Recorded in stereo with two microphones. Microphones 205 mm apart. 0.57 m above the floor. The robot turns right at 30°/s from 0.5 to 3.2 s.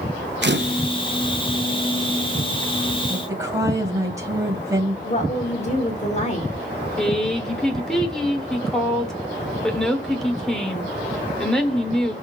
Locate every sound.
0.4 s a camera shutter: 60° right (ahead or behind), 0.6 m; by 0.9 s 65° right (ahead or behind), 0.6 m
3.1 s a woman speaking: 15° right (ahead or behind), 2.5 m
5.0 s a woman speaking: 35° left (ahead or behind), 1.7 m
7.0 s a woman speaking: 5° left (ahead or behind), 1.4 m